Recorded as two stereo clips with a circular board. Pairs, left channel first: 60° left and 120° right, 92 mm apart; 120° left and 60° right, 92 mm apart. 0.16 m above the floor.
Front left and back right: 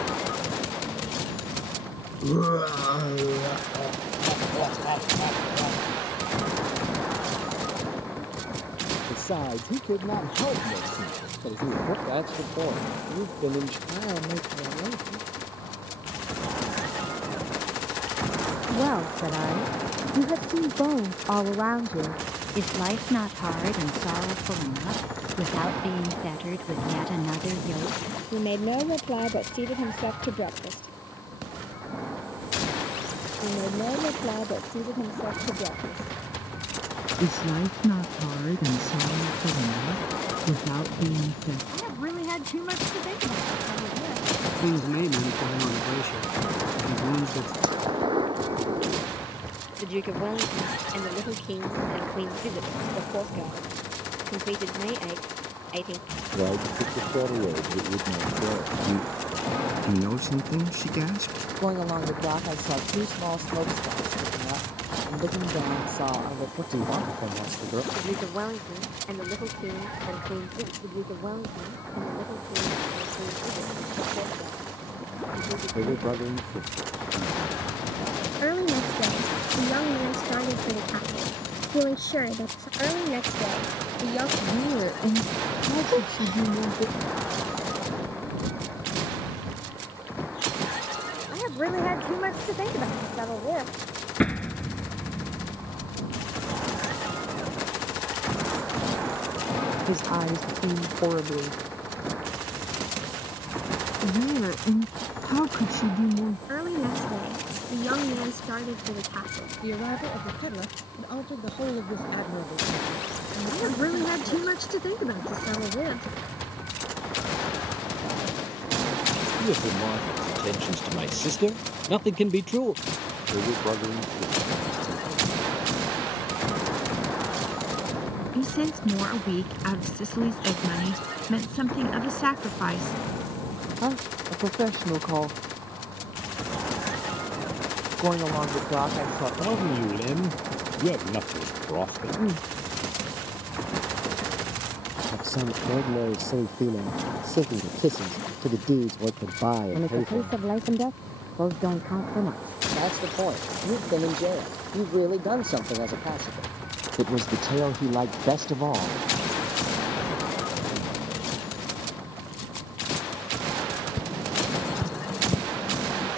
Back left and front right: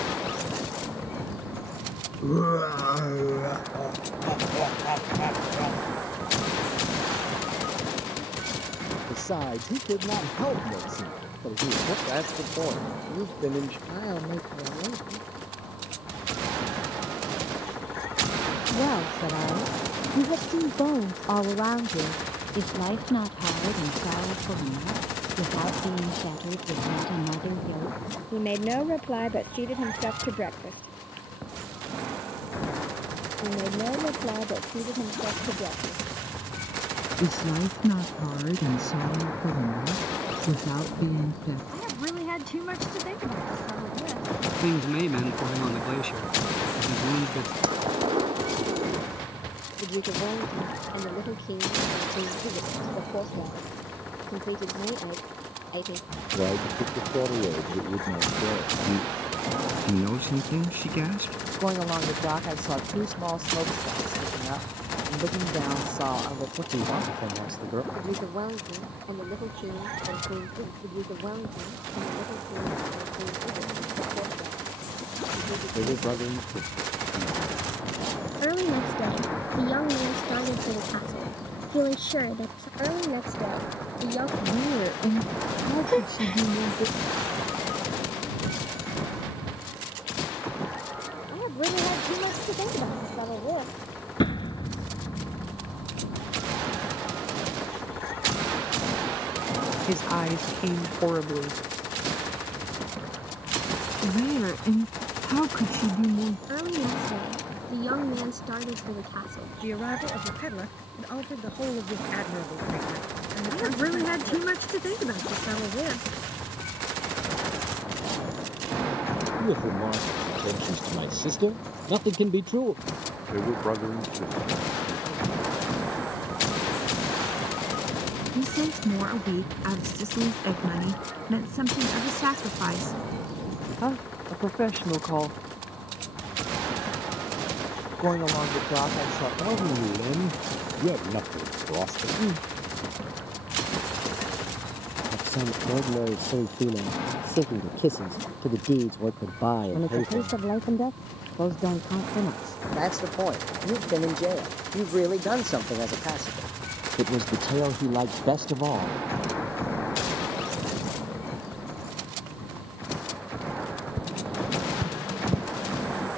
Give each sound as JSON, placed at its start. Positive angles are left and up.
{"t": 2.2, "sound": "laughter", "azimuth_deg": 85}
{"t": 9.1, "sound": "a man speaking", "azimuth_deg": 70}
{"t": 12.1, "sound": "a man speaking", "azimuth_deg": -130}
{"t": 13.9, "sound": "a woman speaking", "azimuth_deg": 90}
{"t": 18.7, "sound": "a woman speaking", "azimuth_deg": 165}
{"t": 22.6, "sound": "a woman speaking", "azimuth_deg": 150}
{"t": 28.3, "sound": "a woman speaking", "azimuth_deg": 50}
{"t": 33.4, "sound": "a woman speaking", "azimuth_deg": 5}
{"t": 37.2, "sound": "a woman speaking", "azimuth_deg": 95}
{"t": 41.7, "sound": "a woman speaking", "azimuth_deg": 55}
{"t": 44.6, "sound": "a man speaking", "azimuth_deg": 45}
{"t": 47.6, "sound": "a gunshot", "azimuth_deg": -90}
{"t": 49.8, "sound": "a woman speaking", "azimuth_deg": 160}
{"t": 56.1, "sound": "a man speaking", "azimuth_deg": -145}
{"t": 58.9, "sound": "a man speaking", "azimuth_deg": -110}
{"t": 61.6, "sound": "a woman speaking", "azimuth_deg": -140}
{"t": 66.6, "sound": "a man speaking", "azimuth_deg": -90}
{"t": 67.9, "sound": "a woman speaking", "azimuth_deg": -40}
{"t": 70.8, "sound": "a woman speaking", "azimuth_deg": -95}
{"t": 75.8, "sound": "a man speaking", "azimuth_deg": -175}
{"t": 78.4, "sound": "a woman speaking", "azimuth_deg": 100}
{"t": 82.8, "sound": "a woman speaking", "azimuth_deg": -25}
{"t": 84.4, "sound": "a woman speaking", "azimuth_deg": 90}
{"t": 85.9, "sound": "a gasp", "azimuth_deg": -160}
{"t": 91.3, "sound": "a woman speaking", "azimuth_deg": 135}
{"t": 94.2, "sound": "an explosion", "azimuth_deg": 135}
{"t": 99.9, "sound": "a woman speaking", "azimuth_deg": -160}
{"t": 104.0, "sound": "a woman speaking", "azimuth_deg": 75}
{"t": 106.5, "sound": "a woman speaking", "azimuth_deg": -65}
{"t": 109.6, "sound": "a woman speaking", "azimuth_deg": 55}
{"t": 113.5, "sound": "a woman speaking", "azimuth_deg": 60}
{"t": 119.4, "sound": "a man speaking", "azimuth_deg": -30}
{"t": 123.3, "sound": "a man speaking", "azimuth_deg": -165}
{"t": 128.3, "sound": "a woman speaking", "azimuth_deg": -15}
{"t": 133.8, "sound": "a woman speaking", "azimuth_deg": -170}
{"t": 138.0, "sound": "a woman speaking", "azimuth_deg": 165}
{"t": 139.4, "sound": "a man speaking", "azimuth_deg": -10}
{"t": 145.1, "sound": "a man speaking", "azimuth_deg": -175}
{"t": 149.7, "sound": "a woman speaking", "azimuth_deg": 165}
{"t": 152.8, "sound": "a man speaking", "azimuth_deg": -145}
{"t": 157.0, "sound": "a man speaking", "azimuth_deg": -85}
{"t": 164.0, "sound": "tapping", "azimuth_deg": -70}